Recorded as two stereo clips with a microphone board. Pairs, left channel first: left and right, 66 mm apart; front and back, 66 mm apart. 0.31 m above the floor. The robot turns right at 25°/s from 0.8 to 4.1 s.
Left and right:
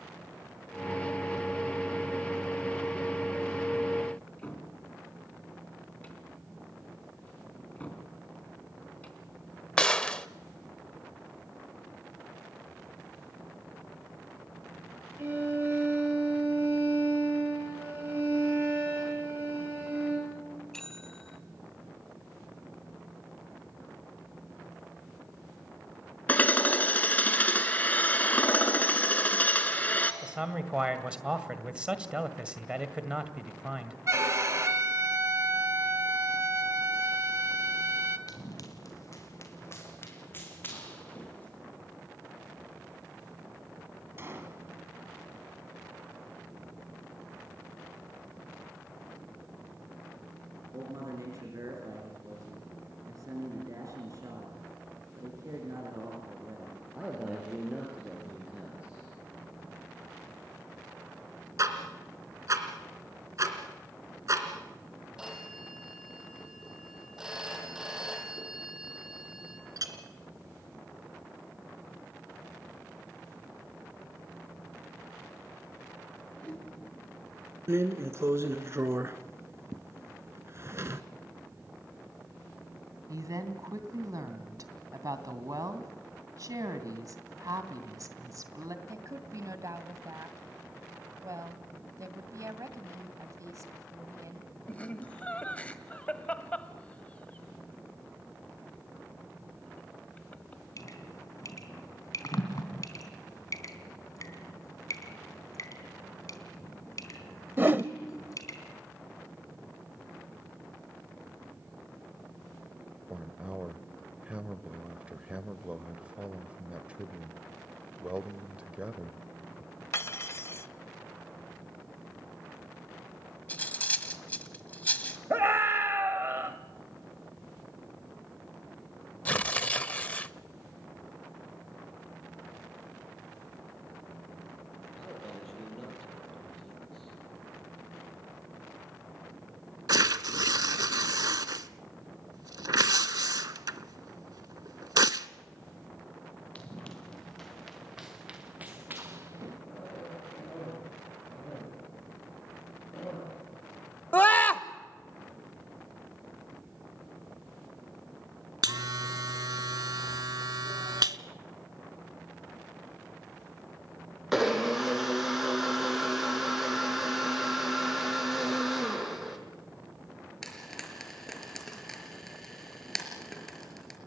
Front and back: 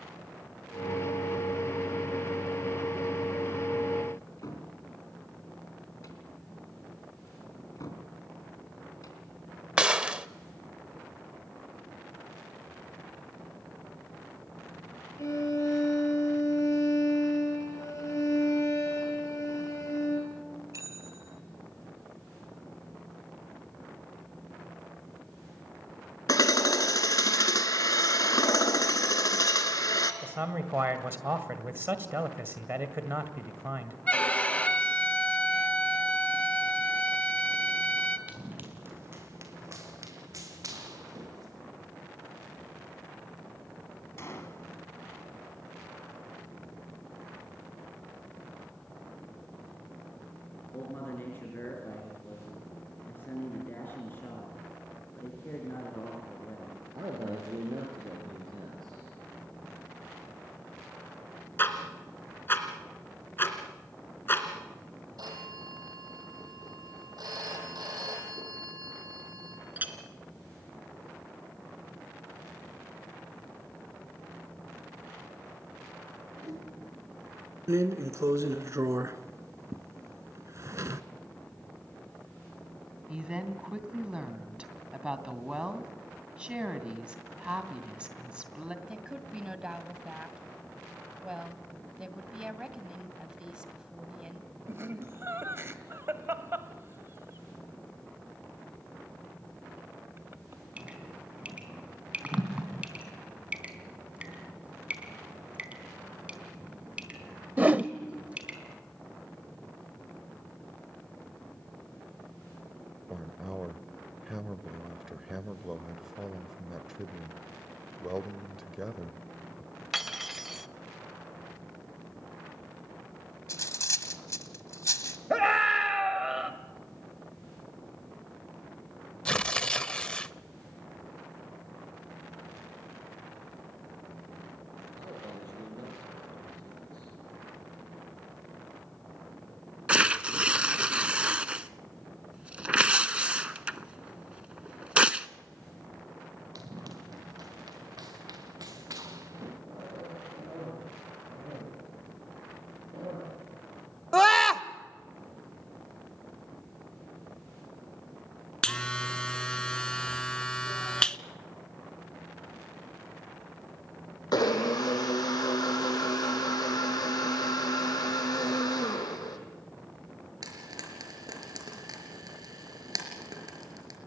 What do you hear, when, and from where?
4.2 s a cupboard door: 20° left, 3.5 m
9.8 s a gunshot: 135° left, 0.6 m
15.2 s a violin: 40° right, 6 m
20.7 s a bell: 170° left, 2.5 m
26.3 s hammering: 20° left, 1.4 m
30.2 s a man speaking: 155° right, 1.7 m
34.1 s a violin: 65° right, 1.5 m
38.3 s running footsteps: 115° left, 3.5 m; by 41.6 s 155° left, 7 m
44.2 s a gunshot: 45° right, 2 m
50.7 s a man speaking: 60° right, 4 m
57.0 s a man speaking: 165° right, 5.5 m
61.6 s ticking: 55° right, 3 m
65.2 s a phone ringing: 175° right, 7 m
69.8 s a clink: 115° right, 2.5 m
76.4 s a whoosh: 155° left, 6.5 m
77.7 s a drawer: 140° right, 1.2 m
83.1 s a woman speaking: 110° right, 2.5 m
88.8 s a woman speaking: 105° right, 2.0 m
94.7 s laughter: 150° left, 1.8 m
100.8 s dripping: 110° left, 3.5 m
107.6 s a whoosh: 125° right, 0.6 m
113.1 s a man speaking: 110° right, 0.9 m
119.9 s cutlery clinking: 95° left, 0.6 m
123.5 s cutlery clinking: 25° left, 1.3 m
125.3 s a scream: 105° right, 1.3 m
129.2 s tearing paper: 50° left, 0.6 m
135.0 s a man speaking: 175° left, 8 m
139.9 s tearing paper: 110° right, 0.6 m
146.6 s running footsteps: 160° left, 3 m; by 149.6 s 135° right, 2.5 m
149.7 s a cough: 165° left, 9 m
154.1 s a scream: 70° left, 0.9 m
158.6 s a buzzer: 80° right, 0.7 m
164.3 s a blender: 5° right, 3 m
170.4 s frying: 175° left, 5 m